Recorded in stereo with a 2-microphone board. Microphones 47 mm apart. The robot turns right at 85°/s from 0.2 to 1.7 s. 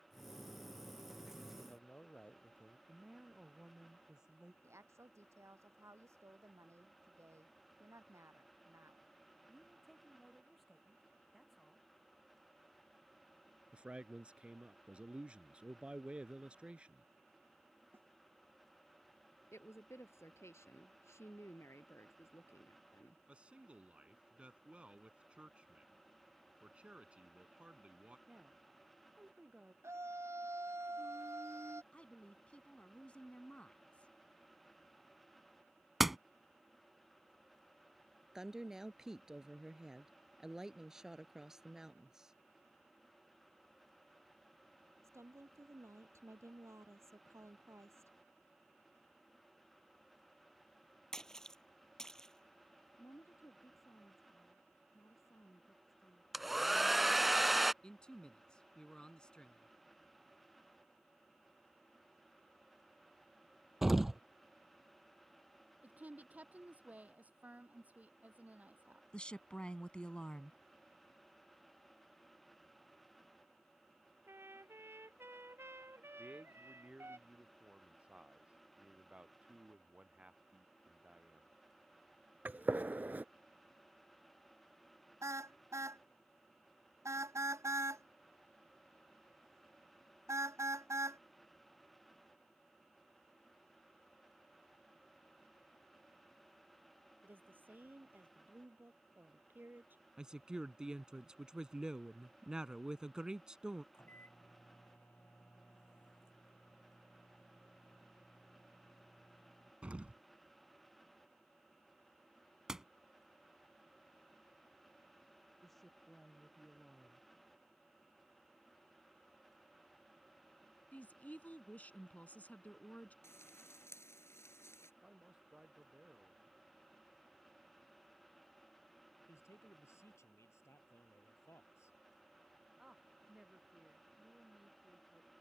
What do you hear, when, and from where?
1.6 s a man speaking: 15° left (ahead or behind); by 2.8 s 25° left (ahead or behind)
2.9 s a woman speaking: 15° right (ahead or behind)
4.6 s a woman speaking: 70° right (ahead or behind)
9.5 s a man speaking: centre (ahead or behind)
13.7 s a man speaking: 20° right (ahead or behind)
17.9 s a snare drum: 50° right (ahead or behind)
19.5 s a woman speaking: 65° left (ahead or behind)
23.3 s a man speaking: 25° right (ahead or behind)
28.3 s a woman speaking: 30° right (ahead or behind)
29.8 s a scream: 70° right (ahead or behind)
31.9 s a woman speaking: 25° left (ahead or behind)
36.0 s a door slam: 5° right (ahead or behind)
38.4 s a woman speaking: 10° right (ahead or behind)
45.0 s a woman speaking: 75° right (ahead or behind)
51.1 s a splash: 10° left (ahead or behind)
53.0 s a woman speaking: 75° left (ahead or behind)
56.3 s a hair dryer: centre (ahead or behind)
57.8 s a man speaking: 15° left (ahead or behind)
63.8 s an explosion: 5° right (ahead or behind)
65.8 s a woman speaking: 30° right (ahead or behind)
69.1 s a woman speaking: 20° left (ahead or behind)
74.3 s a trumpet: 55° right (ahead or behind)
76.2 s a man speaking: 25° right (ahead or behind)
82.5 s a gunshot: 40° right (ahead or behind)
85.2 s a car horn: 75° right (ahead or behind)
97.2 s a woman speaking: 40° right (ahead or behind)
100.2 s a woman speaking: 15° right (ahead or behind)
103.9 s a microwave: 50° left (ahead or behind)
109.8 s an explosion: 25° right (ahead or behind)
112.7 s a door slam: 10° right (ahead or behind)
115.6 s a woman speaking: 5° left (ahead or behind)
120.9 s a woman speaking: 30° left (ahead or behind)
123.2 s frying: 65° left (ahead or behind)
125.0 s a man speaking: 20° right (ahead or behind)
129.3 s a man speaking: 70° left (ahead or behind)
132.8 s a woman speaking: 10° right (ahead or behind)